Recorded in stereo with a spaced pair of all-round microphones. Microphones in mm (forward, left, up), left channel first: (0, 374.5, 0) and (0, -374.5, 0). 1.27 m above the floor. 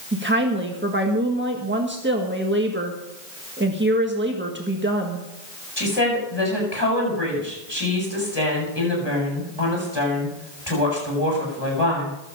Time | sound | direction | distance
0.1 | a woman speaking | 15° right (ahead or behind) | 1.6 m
5.8 | a woman speaking | 35° left (ahead or behind) | 7 m